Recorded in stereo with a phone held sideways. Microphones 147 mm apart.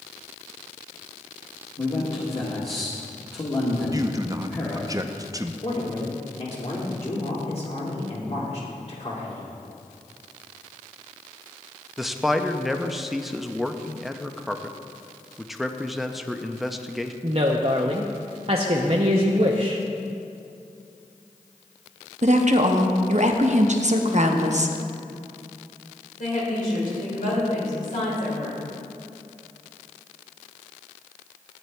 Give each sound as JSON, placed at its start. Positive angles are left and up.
{"t": 1.8, "sound": "a man speaking", "side_deg": 40, "distance_m": 1.4}
{"t": 3.9, "sound": "a man speaking", "side_deg": -25, "distance_m": 0.6}
{"t": 5.6, "sound": "a man speaking", "side_deg": 50, "distance_m": 2.5}
{"t": 12.0, "sound": "a man speaking", "side_deg": 0, "distance_m": 0.5}
{"t": 17.2, "sound": "a woman speaking", "side_deg": -45, "distance_m": 0.7}
{"t": 22.2, "sound": "a woman speaking", "side_deg": -55, "distance_m": 0.9}
{"t": 26.2, "sound": "a woman speaking", "side_deg": 70, "distance_m": 3.5}